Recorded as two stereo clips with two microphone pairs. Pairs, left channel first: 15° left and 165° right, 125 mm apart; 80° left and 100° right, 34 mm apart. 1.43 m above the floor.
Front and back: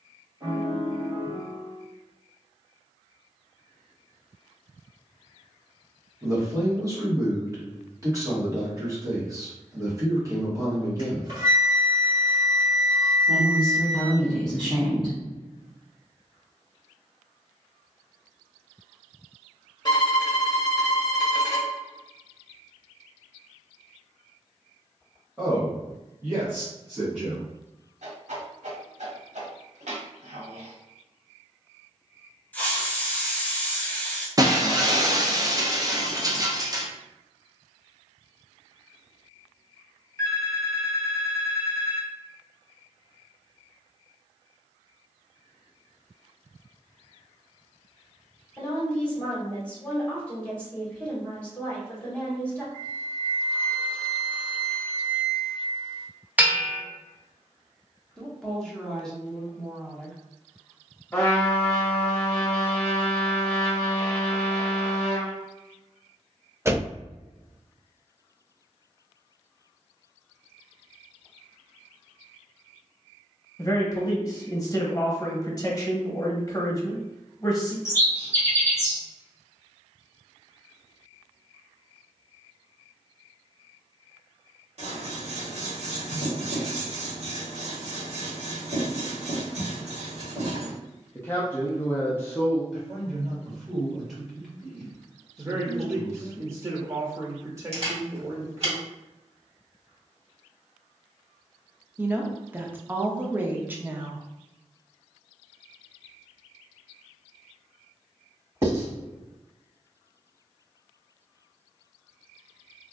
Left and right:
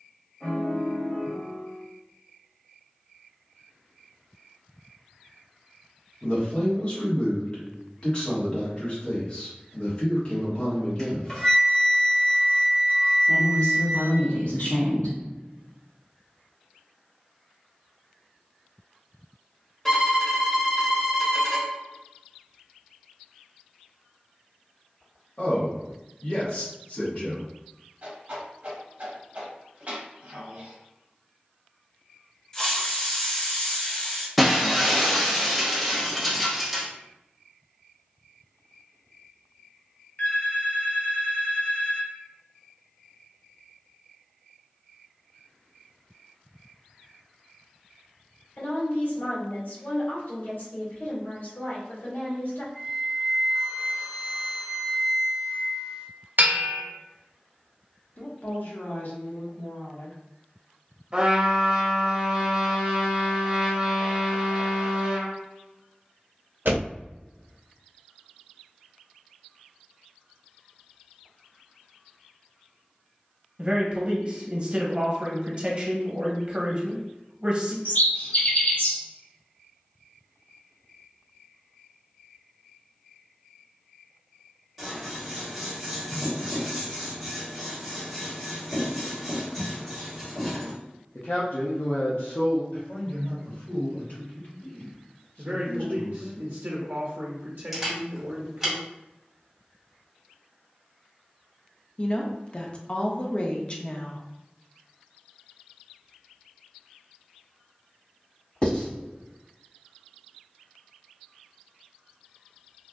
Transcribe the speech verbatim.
When the flame was removed, Dick saw the doctor's face, and the fear came upon him again. Then was Sir Palomides ashamed. "Oh, yes," said Joe. And on these monuments one often gets the epitomized life of the man who's done. Don't bulge your eyes a little bit more, Otter. The very police, instead of offering protection or encouragement, were see- The captain who had sold... I find you're not the fool I took you to be. The very police, instead of offering protection or encouragement. You know, that's all the rage now.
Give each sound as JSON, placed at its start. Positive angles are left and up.
{"t": 0.4, "sound": "a piano", "azimuth_deg": 135, "distance_m": 1.8}
{"t": 6.2, "sound": "a man speaking", "azimuth_deg": 135, "distance_m": 1.5}
{"t": 11.0, "sound": "a flute", "azimuth_deg": 140, "distance_m": 1.7}
{"t": 13.3, "sound": "a woman speaking", "azimuth_deg": 110, "distance_m": 1.1}
{"t": 19.9, "sound": "a violin", "azimuth_deg": 20, "distance_m": 0.9}
{"t": 25.4, "sound": "a man speaking", "azimuth_deg": 115, "distance_m": 1.6}
{"t": 28.0, "sound": "a whoosh", "azimuth_deg": -145, "distance_m": 1.0}
{"t": 32.5, "sound": "a hiss", "azimuth_deg": 80, "distance_m": 0.7}
{"t": 34.4, "sound": "breaking glass", "azimuth_deg": 165, "distance_m": 0.6}
{"t": 40.2, "sound": "a phone ringing", "azimuth_deg": 70, "distance_m": 0.8}
{"t": 48.6, "sound": "a woman speaking", "azimuth_deg": 95, "distance_m": 1.9}
{"t": 52.7, "sound": "a flute", "azimuth_deg": -150, "distance_m": 1.7}
{"t": 56.4, "sound": "a bell", "azimuth_deg": -90, "distance_m": 0.6}
{"t": 58.2, "sound": "a woman speaking", "azimuth_deg": 105, "distance_m": 1.0}
{"t": 61.1, "sound": "a trumpet", "azimuth_deg": -50, "distance_m": 1.0}
{"t": 66.7, "sound": "a door slam", "azimuth_deg": -95, "distance_m": 0.6}
{"t": 73.6, "sound": "a man speaking", "azimuth_deg": -45, "distance_m": 0.9}
{"t": 77.8, "sound": "a bird", "azimuth_deg": 80, "distance_m": 1.5}
{"t": 84.8, "sound": "scissors", "azimuth_deg": 165, "distance_m": 1.4}
{"t": 91.2, "sound": "a man speaking", "azimuth_deg": 90, "distance_m": 0.6}
{"t": 92.7, "sound": "a man speaking", "azimuth_deg": 110, "distance_m": 1.8}
{"t": 95.4, "sound": "a man speaking", "azimuth_deg": -100, "distance_m": 0.6}
{"t": 97.7, "sound": "a camera shutter", "azimuth_deg": 175, "distance_m": 1.5}
{"t": 102.0, "sound": "a woman speaking", "azimuth_deg": 125, "distance_m": 0.6}
{"t": 108.6, "sound": "writing", "azimuth_deg": 130, "distance_m": 1.9}